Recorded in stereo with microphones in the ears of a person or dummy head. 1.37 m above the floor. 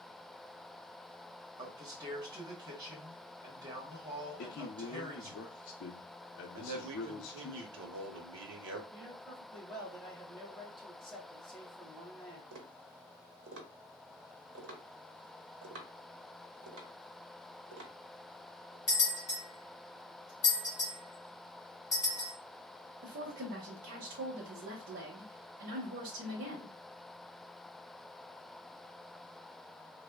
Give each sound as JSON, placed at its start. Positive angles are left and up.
{"t": 1.6, "sound": "a man speaking", "side_deg": -20, "distance_m": 0.9}
{"t": 4.4, "sound": "a man speaking", "side_deg": 75, "distance_m": 0.6}
{"t": 6.5, "sound": "a man speaking", "side_deg": -80, "distance_m": 0.8}
{"t": 8.9, "sound": "a man speaking", "side_deg": 0, "distance_m": 1.1}
{"t": 12.5, "sound": "tapping", "side_deg": -75, "distance_m": 0.9}
{"t": 18.9, "sound": "a bell", "side_deg": 20, "distance_m": 1.3}
{"t": 23.0, "sound": "a woman speaking", "side_deg": -70, "distance_m": 0.8}